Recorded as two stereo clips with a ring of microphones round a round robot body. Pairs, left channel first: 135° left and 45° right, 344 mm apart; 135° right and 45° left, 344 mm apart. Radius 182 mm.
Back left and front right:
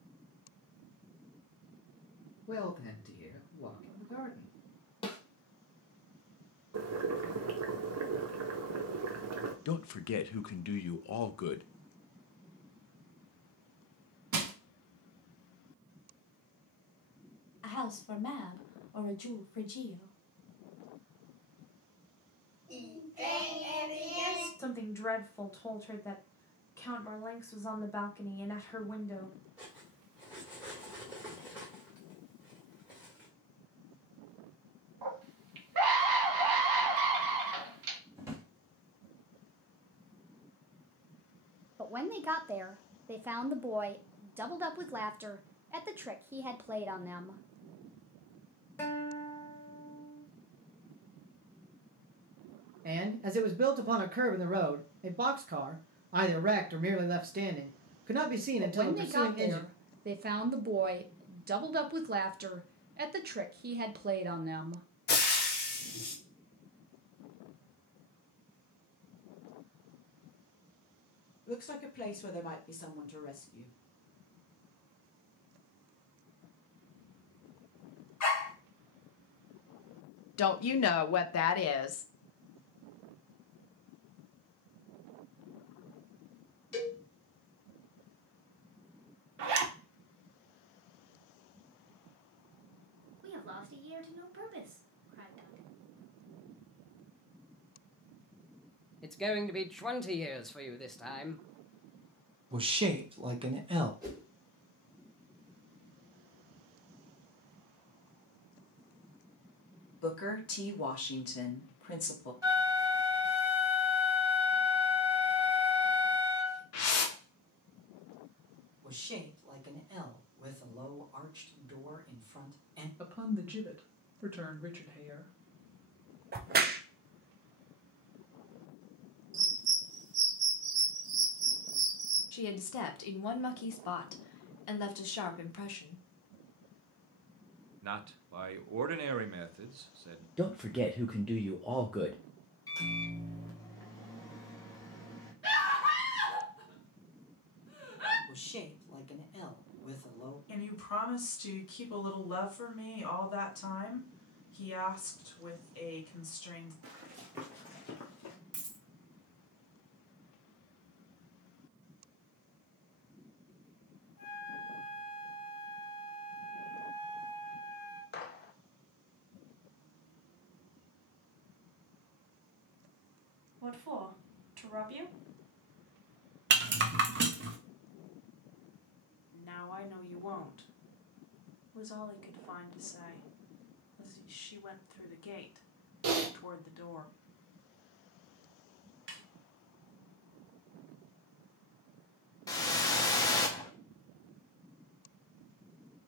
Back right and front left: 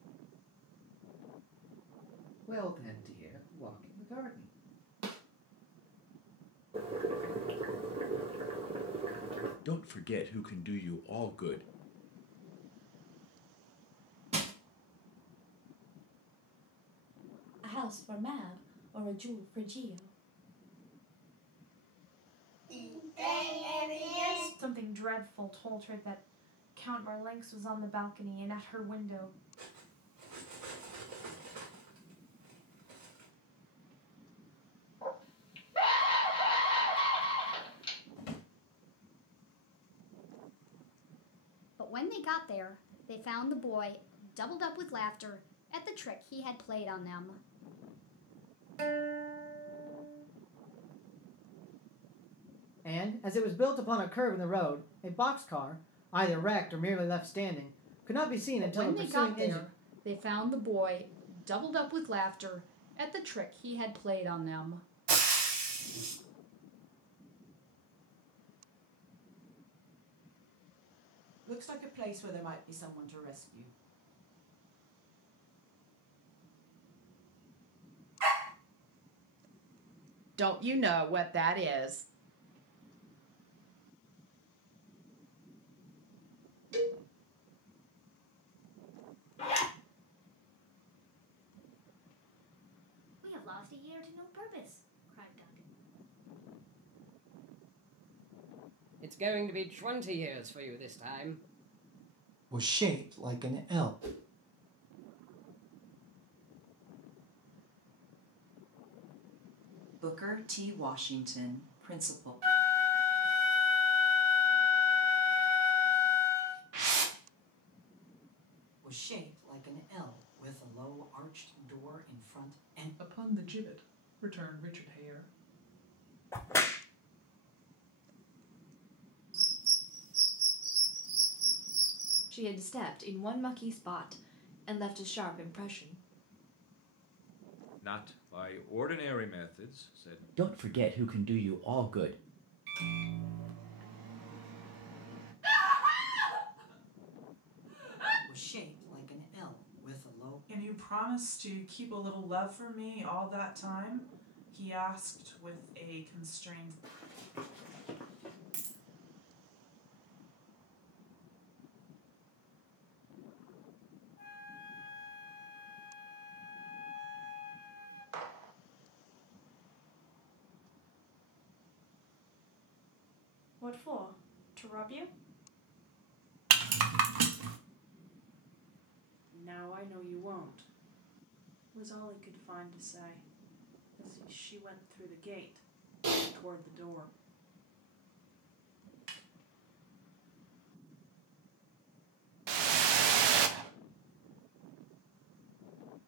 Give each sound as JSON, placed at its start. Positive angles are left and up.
{"t": 2.5, "sound": "a man speaking", "azimuth_deg": 145, "distance_m": 1.1}
{"t": 5.0, "sound": "a snare drum", "azimuth_deg": 65, "distance_m": 1.3}
{"t": 6.7, "sound": "boiling", "azimuth_deg": -25, "distance_m": 0.5}
{"t": 9.7, "sound": "a man speaking", "azimuth_deg": 170, "distance_m": 0.5}
{"t": 14.3, "sound": "crushing", "azimuth_deg": -25, "distance_m": 0.9}
{"t": 17.6, "sound": "a woman speaking", "azimuth_deg": 115, "distance_m": 1.5}
{"t": 22.7, "sound": "singing", "azimuth_deg": 35, "distance_m": 2.0}
{"t": 24.6, "sound": "a woman speaking", "azimuth_deg": 55, "distance_m": 1.3}
{"t": 29.6, "sound": "cutlery clinking", "azimuth_deg": 40, "distance_m": 1.9}
{"t": 35.0, "sound": "a scream", "azimuth_deg": -60, "distance_m": 1.4}
{"t": 38.2, "sound": "a drawer", "azimuth_deg": -125, "distance_m": 0.9}
{"t": 41.8, "sound": "a woman speaking", "azimuth_deg": -125, "distance_m": 0.6}
{"t": 48.8, "sound": "a guitar", "azimuth_deg": 50, "distance_m": 1.2}
{"t": 52.9, "sound": "a man speaking", "azimuth_deg": -60, "distance_m": 0.6}
{"t": 58.6, "sound": "a woman speaking", "azimuth_deg": 5, "distance_m": 0.7}
{"t": 65.1, "sound": "frying", "azimuth_deg": 70, "distance_m": 1.1}
{"t": 71.5, "sound": "a woman speaking", "azimuth_deg": 70, "distance_m": 1.0}
{"t": 78.2, "sound": "a dog barking", "azimuth_deg": 85, "distance_m": 1.5}
{"t": 80.4, "sound": "a woman speaking", "azimuth_deg": 95, "distance_m": 0.6}
{"t": 86.7, "sound": "a cowbell", "azimuth_deg": 105, "distance_m": 2.0}
{"t": 89.4, "sound": "a zipper", "azimuth_deg": -60, "distance_m": 0.8}
{"t": 93.2, "sound": "a woman speaking", "azimuth_deg": 10, "distance_m": 1.4}
{"t": 99.0, "sound": "a man speaking", "azimuth_deg": 50, "distance_m": 0.6}
{"t": 102.5, "sound": "a man speaking", "azimuth_deg": -5, "distance_m": 0.8}
{"t": 104.0, "sound": "a whoosh", "azimuth_deg": 35, "distance_m": 2.0}
{"t": 110.0, "sound": "a woman speaking", "azimuth_deg": 95, "distance_m": 1.5}
{"t": 112.4, "sound": "a flute", "azimuth_deg": 35, "distance_m": 2.0}
{"t": 116.7, "sound": "a whoosh", "azimuth_deg": 85, "distance_m": 0.9}
{"t": 118.8, "sound": "a man speaking", "azimuth_deg": 30, "distance_m": 2.0}
{"t": 123.0, "sound": "a woman speaking", "azimuth_deg": 40, "distance_m": 1.3}
{"t": 126.3, "sound": "a crack", "azimuth_deg": -60, "distance_m": 0.6}
{"t": 129.3, "sound": "a bird", "azimuth_deg": 5, "distance_m": 0.5}
{"t": 132.3, "sound": "a woman speaking", "azimuth_deg": 135, "distance_m": 1.0}
{"t": 137.8, "sound": "a man speaking", "azimuth_deg": -85, "distance_m": 0.6}
{"t": 140.4, "sound": "a man speaking", "azimuth_deg": 45, "distance_m": 0.5}
{"t": 142.7, "sound": "a microwave", "azimuth_deg": 55, "distance_m": 1.0}
{"t": 145.4, "sound": "a scream", "azimuth_deg": 30, "distance_m": 2.5}
{"t": 148.3, "sound": "a man speaking", "azimuth_deg": -155, "distance_m": 1.1}
{"t": 150.5, "sound": "a woman speaking", "azimuth_deg": 105, "distance_m": 2.0}
{"t": 156.8, "sound": "running footsteps", "azimuth_deg": -30, "distance_m": 0.9}
{"t": 158.5, "sound": "a dropped coin", "azimuth_deg": 35, "distance_m": 1.2}
{"t": 164.2, "sound": "a flute", "azimuth_deg": 160, "distance_m": 1.1}
{"t": 168.1, "sound": "a gunshot", "azimuth_deg": 75, "distance_m": 0.7}
{"t": 173.6, "sound": "a woman speaking", "azimuth_deg": -45, "distance_m": 1.8}
{"t": 176.5, "sound": "a rattle", "azimuth_deg": 15, "distance_m": 0.8}
{"t": 179.3, "sound": "a woman speaking", "azimuth_deg": 110, "distance_m": 1.2}
{"t": 186.0, "sound": "typing on a keyboard", "azimuth_deg": 5, "distance_m": 1.3}
{"t": 189.1, "sound": "a snare drum", "azimuth_deg": 15, "distance_m": 0.9}
{"t": 192.5, "sound": "a whoosh", "azimuth_deg": 55, "distance_m": 0.7}